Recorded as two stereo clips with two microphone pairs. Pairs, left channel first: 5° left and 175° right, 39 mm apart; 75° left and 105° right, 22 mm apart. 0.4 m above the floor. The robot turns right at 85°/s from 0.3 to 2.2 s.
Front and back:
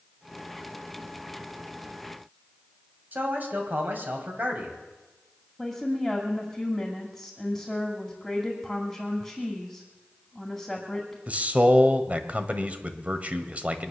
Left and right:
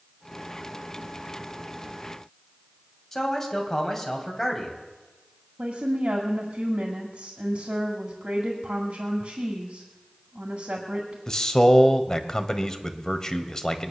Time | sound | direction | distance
3.1 | a man speaking | 155° left | 3 m
5.6 | a woman speaking | 85° right | 2 m
11.3 | a man speaking | 140° left | 1.5 m